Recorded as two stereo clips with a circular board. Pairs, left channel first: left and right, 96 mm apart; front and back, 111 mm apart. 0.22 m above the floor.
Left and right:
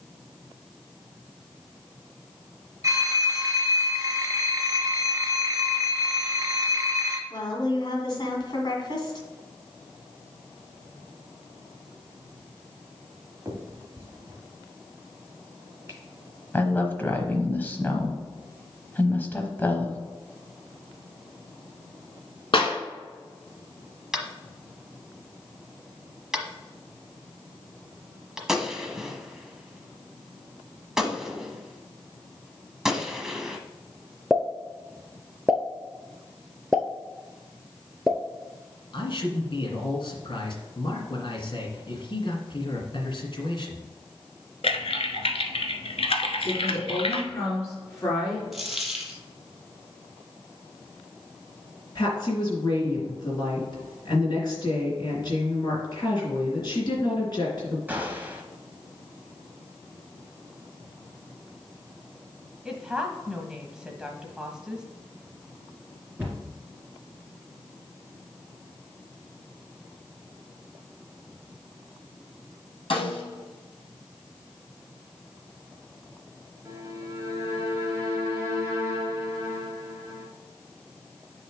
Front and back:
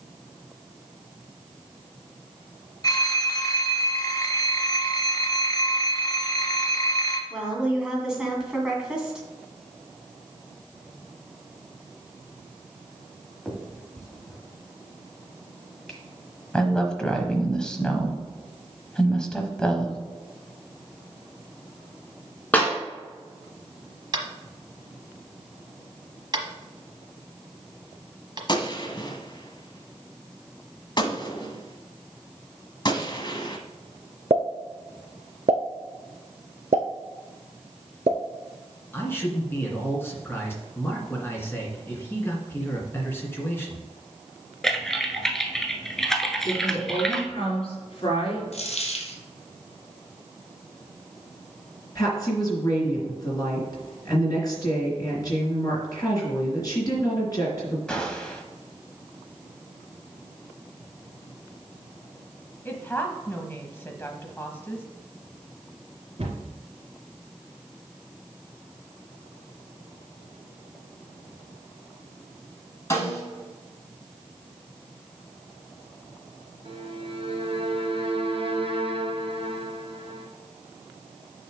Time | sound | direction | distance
2.8 | a phone ringing | 45° right | 1.1 m
7.3 | a woman speaking | 100° left | 2 m
13.4 | a finger snap | 85° right | 1.6 m
16.5 | a woman speaking | 70° left | 1.0 m
22.5 | a clap | 75° left | 1.8 m
24.1 | tapping | 170° right | 1.2 m
28.5 | a gunshot | 10° right | 1.0 m
34.3 | a pop | straight behind | 0.8 m
38.9 | a man speaking | 65° left | 2 m
44.6 | typing on a keyboard | 85° left | 0.8 m
46.4 | a woman speaking | 35° left | 3.5 m
48.5 | a dropped coin | 5° right | 1.3 m
52.0 | a woman speaking | 50° left | 3 m
57.9 | a gunshot | 65° right | 1.1 m
62.6 | a woman speaking | 20° right | 1.1 m
66.2 | a cupboard door | 160° right | 2 m
72.9 | a snare drum | 65° left | 3.5 m
76.7 | a violin | 150° right | 1.8 m